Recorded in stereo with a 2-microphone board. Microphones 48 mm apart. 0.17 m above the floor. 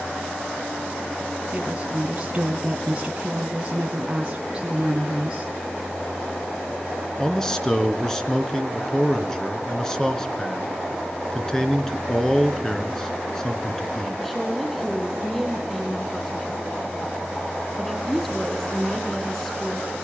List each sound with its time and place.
1.5 s a woman speaking: 25° right (ahead or behind), 1.7 m
7.2 s a man speaking: 10° left (ahead or behind), 2 m
14.2 s a woman speaking: 5° left (ahead or behind), 6 m